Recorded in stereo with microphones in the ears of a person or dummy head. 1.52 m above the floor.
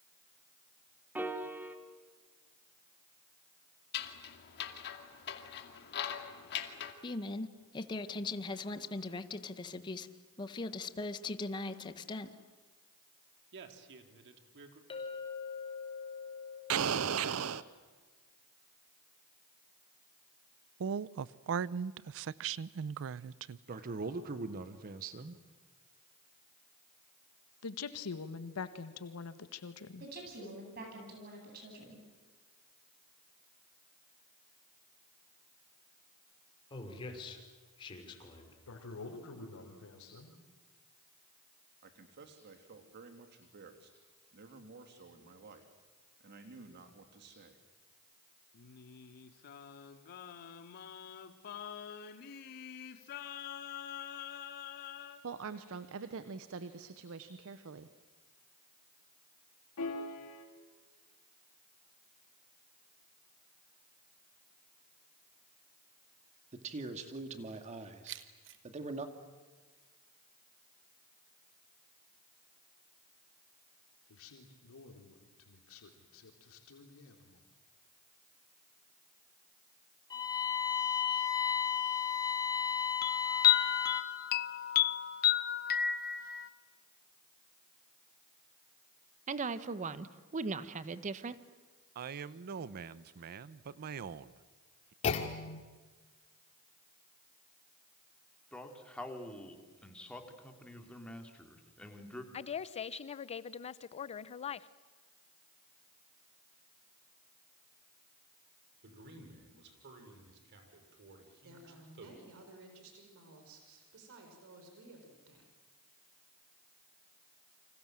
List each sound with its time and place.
1.1 s a piano: 10° right (ahead or behind), 1.6 m
3.9 s scissors: 55° left (ahead or behind), 2.5 m
7.0 s a woman speaking: 25° left (ahead or behind), 1.7 m
13.5 s a man speaking: 65° right (ahead or behind), 3 m
14.9 s a clink: 30° left (ahead or behind), 3 m
16.7 s an explosion: 75° right (ahead or behind), 1.0 m
20.8 s a woman speaking: 60° right (ahead or behind), 0.7 m
23.7 s a man speaking: 50° right (ahead or behind), 1.4 m
27.6 s a woman speaking: 80° left, 1.6 m
30.0 s a woman speaking: 55° right (ahead or behind), 10 m
36.7 s a man speaking: 25° left (ahead or behind), 6 m
38.7 s a man speaking: 70° left (ahead or behind), 4 m
41.8 s a man speaking: 50° right (ahead or behind), 3.5 m
48.5 s singing: 45° left (ahead or behind), 1.6 m
55.2 s a woman speaking: 80° right, 1.1 m
59.8 s a piano: 80° left, 3.5 m
66.5 s a man speaking: 40° right (ahead or behind), 2.5 m
68.1 s keys jangling: 70° right (ahead or behind), 1.6 m
74.1 s a man speaking: 80° left, 3.5 m
80.1 s a violin: 25° left (ahead or behind), 2.0 m
83.0 s a chime: 50° left (ahead or behind), 0.8 m
89.3 s a woman speaking: 40° right (ahead or behind), 1.4 m
92.0 s a man speaking: 45° right (ahead or behind), 0.9 m
95.0 s a clunk: 30° left (ahead or behind), 1.4 m
98.5 s a man speaking: 5° left (ahead or behind), 3 m
102.3 s a woman speaking: 35° left (ahead or behind), 0.8 m
108.8 s a man speaking: 60° right (ahead or behind), 6 m
111.4 s a woman speaking: 80° right, 5.5 m